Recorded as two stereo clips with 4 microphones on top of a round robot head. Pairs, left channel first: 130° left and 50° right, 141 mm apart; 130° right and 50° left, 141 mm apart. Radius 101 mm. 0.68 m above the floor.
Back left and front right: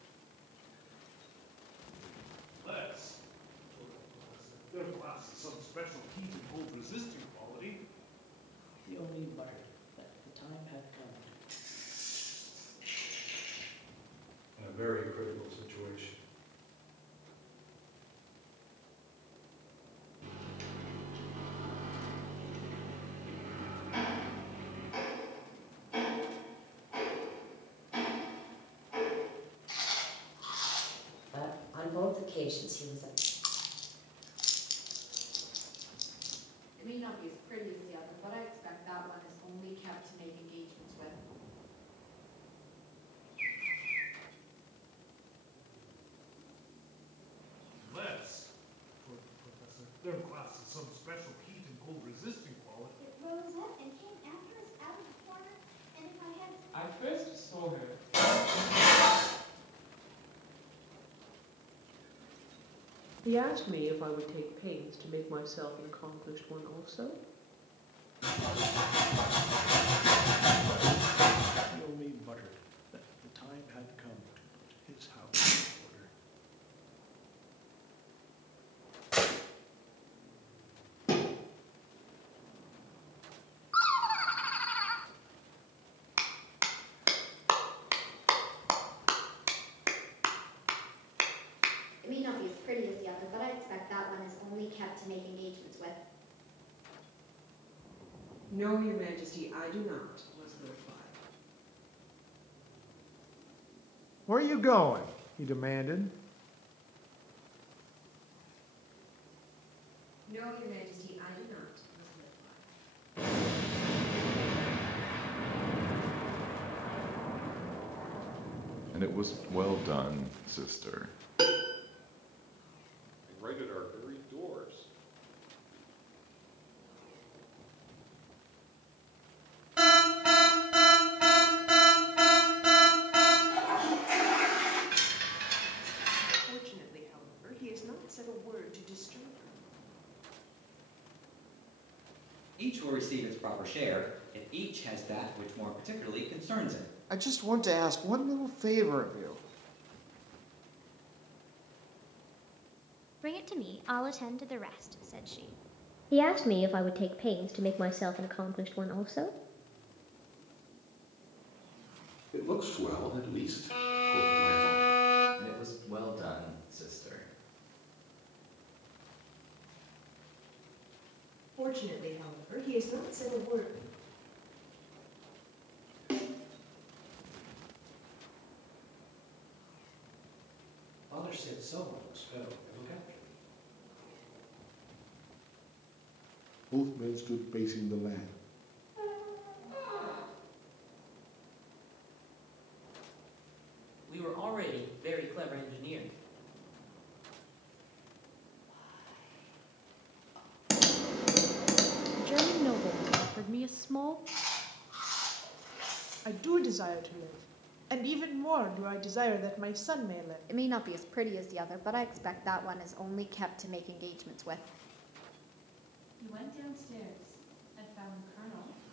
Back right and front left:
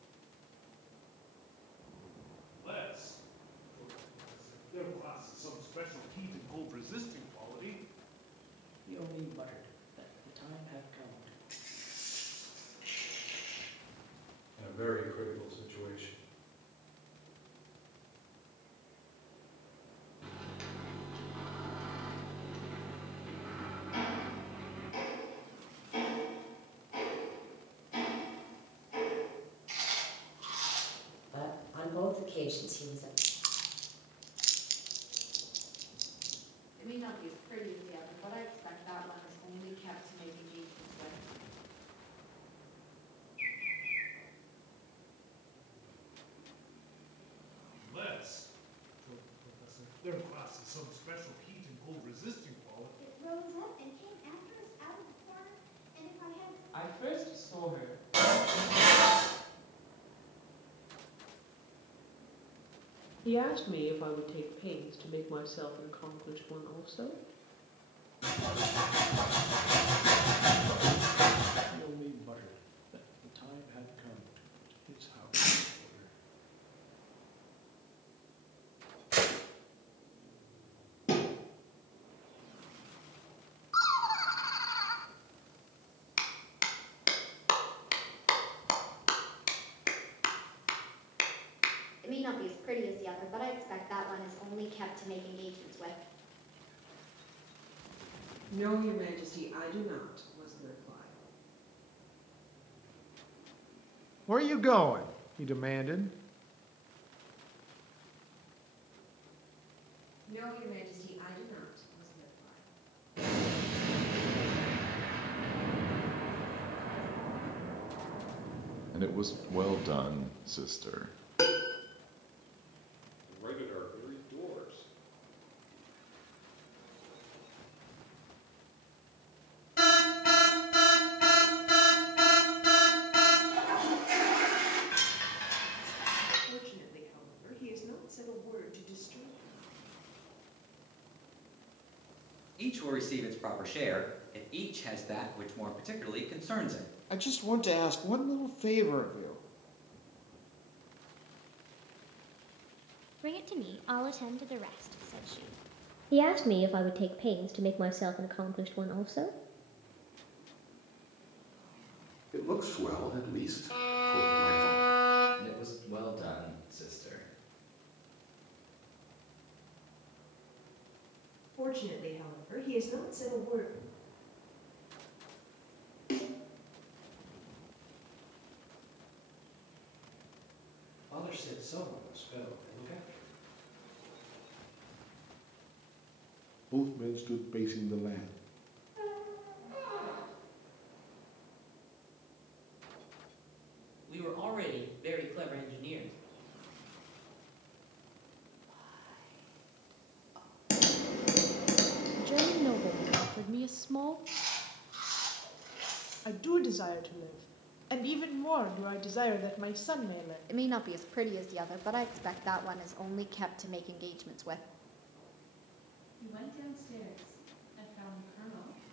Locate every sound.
2.5 s a man speaking: 110° right, 5 m; by 7.8 s 105° left, 2.5 m
8.9 s a man speaking: 90° left, 1.8 m
11.5 s a dropped coin: 110° right, 5.5 m
12.8 s keys jangling: straight behind, 2.5 m
14.6 s a man speaking: 80° right, 4 m
20.2 s a microwave: 35° right, 1.5 m
23.9 s ticking: 150° right, 4 m
29.7 s chewing: 75° left, 2.5 m
31.3 s a woman speaking: 170° right, 2.5 m
33.2 s chewing: 70° left, 0.6 m
36.8 s a woman speaking: 85° right, 5.5 m
43.4 s a bird: 140° right, 1.6 m
47.8 s a man speaking: 25° left, 3.5 m
53.0 s a woman speaking: 105° right, 4.5 m
56.7 s a woman speaking: 175° left, 4 m
58.1 s dishes clattering: 90° left, 2 m
63.2 s a woman speaking: 100° right, 1.4 m
68.2 s sawing: straight behind, 2.5 m
71.7 s a man speaking: 40° left, 1.4 m
75.3 s tape being pulled: 95° right, 1.3 m
79.1 s a gunshot: 40° left, 0.8 m
81.1 s a thud: 165° right, 4 m
83.7 s laughter: 165° right, 0.5 m
86.2 s a clap: 125° right, 1.1 m
92.0 s a woman speaking: 45° right, 2.5 m
98.5 s a woman speaking: 15° left, 1.8 m
104.3 s a man speaking: 155° left, 0.5 m
110.3 s a woman speaking: 80° right, 5 m
113.2 s an explosion: 50° left, 1.8 m
118.9 s a man speaking: 20° left, 0.7 m
121.4 s a piano: 80° right, 1.2 m
123.3 s a man speaking: 125° right, 1.8 m
129.8 s an alarm: 135° right, 3 m
133.5 s a toilet flushing: 50° left, 3.5 m
134.9 s a chime: 60° right, 1.2 m
136.5 s a woman speaking: 135° right, 1.8 m
142.6 s a man speaking: 45° right, 1.8 m
147.1 s a man speaking: 105° right, 0.7 m
153.2 s a woman speaking: 35° left, 0.6 m
156.1 s a woman speaking: 50° left, 0.5 m
162.3 s a man speaking: 165° left, 2 m
163.7 s a violin: 175° left, 1.1 m
165.4 s a man speaking: 120° right, 6 m
171.6 s a woman speaking: 100° right, 5 m
173.7 s a cupboard door: 60° left, 3.5 m
176.1 s a snare drum: 130° right, 1.4 m
181.1 s a man speaking: 90° right, 4.5 m
186.7 s a man speaking: 170° left, 1.2 m
188.9 s a squeak: 75° left, 2.5 m
194.1 s a man speaking: 25° left, 2.5 m
198.6 s whispering: 100° left, 1.5 m
200.7 s typing on a keyboard: 140° right, 1.2 m
202.2 s a woman speaking: 25° left, 0.6 m
204.3 s chewing: 50° left, 3 m
206.2 s a woman speaking: 95° right, 0.7 m
210.5 s a woman speaking: 5° left, 0.7 m
216.2 s a woman speaking: 135° right, 4.5 m